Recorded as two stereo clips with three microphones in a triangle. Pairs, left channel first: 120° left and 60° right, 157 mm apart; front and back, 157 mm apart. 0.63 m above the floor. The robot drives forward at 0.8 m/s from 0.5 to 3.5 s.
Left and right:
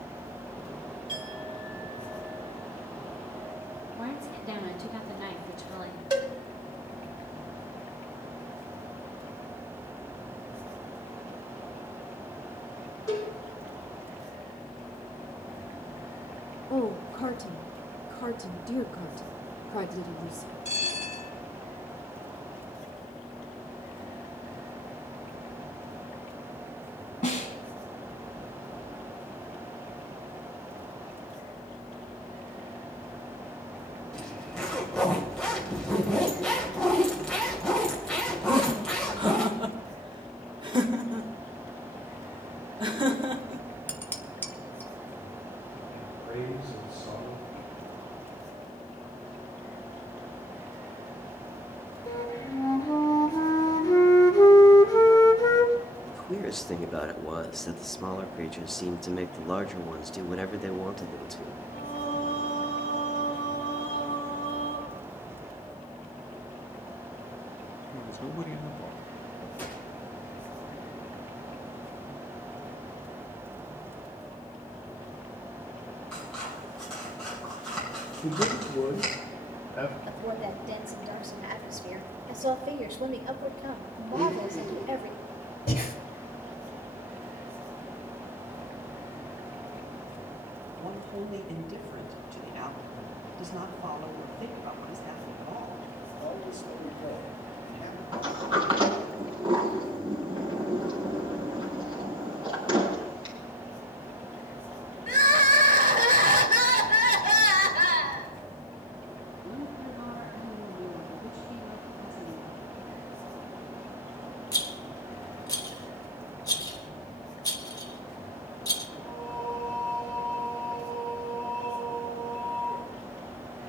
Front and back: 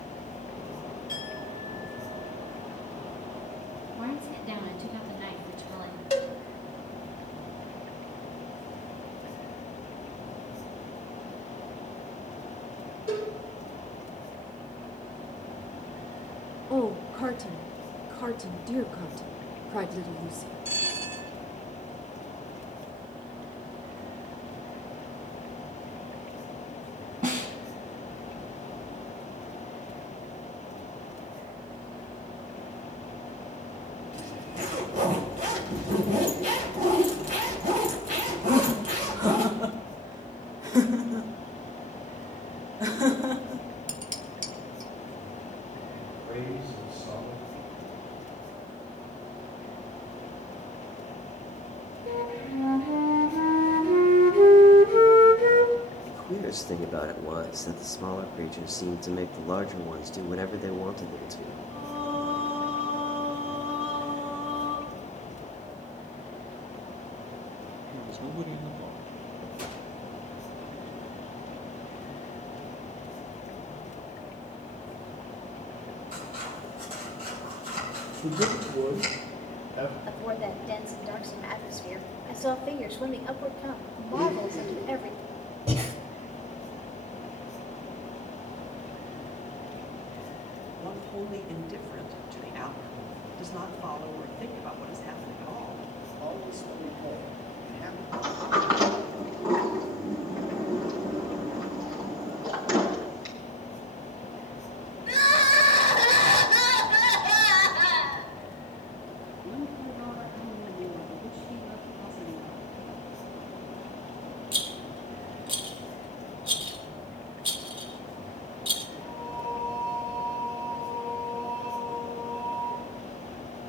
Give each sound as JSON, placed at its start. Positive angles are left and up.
{"t": 1.1, "sound": "a clink", "azimuth_deg": -115, "distance_m": 5.0}
{"t": 4.0, "sound": "a woman speaking", "azimuth_deg": -130, "distance_m": 6.5}
{"t": 6.1, "sound": "a cowbell", "azimuth_deg": -20, "distance_m": 1.5}
{"t": 13.1, "sound": "a cowbell", "azimuth_deg": -170, "distance_m": 8.5}
{"t": 16.7, "sound": "a woman speaking", "azimuth_deg": 90, "distance_m": 0.8}
{"t": 20.6, "sound": "a bell", "azimuth_deg": 110, "distance_m": 1.6}
{"t": 27.2, "sound": "a snare drum", "azimuth_deg": 155, "distance_m": 1.7}
{"t": 34.1, "sound": "a zipper", "azimuth_deg": -155, "distance_m": 2.5}
{"t": 38.5, "sound": "laughter", "azimuth_deg": -115, "distance_m": 1.7}
{"t": 43.9, "sound": "dishes clattering", "azimuth_deg": -165, "distance_m": 1.2}
{"t": 45.9, "sound": "a man speaking", "azimuth_deg": -140, "distance_m": 6.5}
{"t": 52.1, "sound": "a flute", "azimuth_deg": -175, "distance_m": 1.6}
{"t": 56.1, "sound": "a man speaking", "azimuth_deg": 35, "distance_m": 0.8}
{"t": 61.7, "sound": "singing", "azimuth_deg": 135, "distance_m": 5.5}
{"t": 67.9, "sound": "a man speaking", "azimuth_deg": -175, "distance_m": 0.8}
{"t": 69.6, "sound": "a gunshot", "azimuth_deg": -165, "distance_m": 4.5}
{"t": 76.1, "sound": "scissors", "azimuth_deg": -155, "distance_m": 6.5}
{"t": 78.2, "sound": "a man speaking", "azimuth_deg": -160, "distance_m": 2.5}
{"t": 80.1, "sound": "a woman speaking", "azimuth_deg": -80, "distance_m": 2.5}
{"t": 84.1, "sound": "a blender", "azimuth_deg": -160, "distance_m": 4.0}
{"t": 85.7, "sound": "breathing", "azimuth_deg": 135, "distance_m": 1.4}
{"t": 90.8, "sound": "a man speaking", "azimuth_deg": -95, "distance_m": 3.5}
{"t": 96.2, "sound": "a man speaking", "azimuth_deg": 155, "distance_m": 4.0}
{"t": 98.1, "sound": "a sliding door", "azimuth_deg": -115, "distance_m": 3.5}
{"t": 105.1, "sound": "crying", "azimuth_deg": -45, "distance_m": 1.9}
{"t": 109.4, "sound": "a woman speaking", "azimuth_deg": -120, "distance_m": 4.5}
{"t": 114.5, "sound": "a rattle", "azimuth_deg": 165, "distance_m": 1.4}
{"t": 119.0, "sound": "singing", "azimuth_deg": -145, "distance_m": 8.0}